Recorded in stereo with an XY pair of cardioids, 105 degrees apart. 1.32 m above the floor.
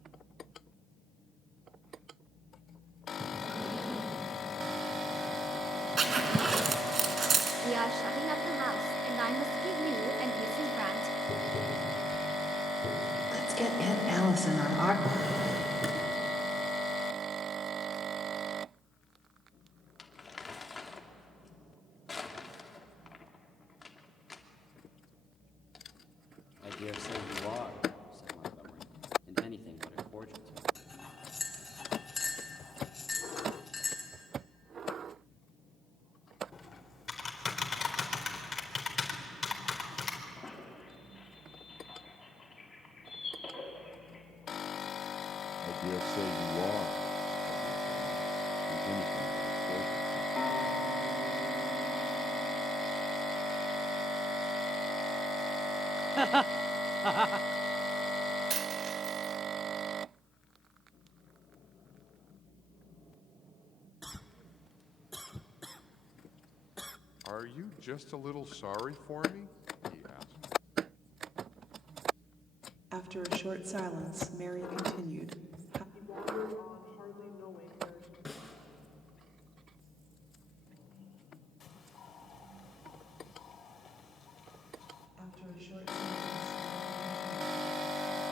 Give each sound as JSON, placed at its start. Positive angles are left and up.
{"t": 3.2, "sound": "breathing", "azimuth_deg": -10, "distance_m": 1.4}
{"t": 6.0, "sound": "a zipper", "azimuth_deg": -45, "distance_m": 3.5}
{"t": 7.6, "sound": "a woman speaking", "azimuth_deg": -40, "distance_m": 1.9}
{"t": 11.3, "sound": "tapping", "azimuth_deg": 40, "distance_m": 5.0}
{"t": 13.3, "sound": "a woman speaking", "azimuth_deg": -5, "distance_m": 5.0}
{"t": 15.0, "sound": "a drawer", "azimuth_deg": -25, "distance_m": 5.5}
{"t": 20.0, "sound": "crumpling", "azimuth_deg": 25, "distance_m": 2.5}
{"t": 26.6, "sound": "a man speaking", "azimuth_deg": 35, "distance_m": 3.0}
{"t": 30.8, "sound": "cutlery clinking", "azimuth_deg": 15, "distance_m": 5.0}
{"t": 36.5, "sound": "typing on a keyboard", "azimuth_deg": 25, "distance_m": 4.5}
{"t": 40.4, "sound": "a squeak", "azimuth_deg": 25, "distance_m": 7.0}
{"t": 45.6, "sound": "a man speaking", "azimuth_deg": 40, "distance_m": 0.8}
{"t": 50.4, "sound": "a piano", "azimuth_deg": 20, "distance_m": 8.0}
{"t": 56.2, "sound": "laughter", "azimuth_deg": -10, "distance_m": 0.5}
{"t": 58.5, "sound": "a dropped coin", "azimuth_deg": -45, "distance_m": 2.5}
{"t": 64.0, "sound": "a cough", "azimuth_deg": 0, "distance_m": 0.6}
{"t": 67.2, "sound": "a man speaking", "azimuth_deg": 60, "distance_m": 0.7}
{"t": 72.9, "sound": "a woman speaking", "azimuth_deg": -35, "distance_m": 2.5}
{"t": 75.9, "sound": "a woman speaking", "azimuth_deg": 65, "distance_m": 3.5}
{"t": 78.2, "sound": "a snare drum", "azimuth_deg": 15, "distance_m": 6.0}
{"t": 81.6, "sound": "a bird", "azimuth_deg": 50, "distance_m": 3.0}
{"t": 85.2, "sound": "a woman speaking", "azimuth_deg": -35, "distance_m": 8.5}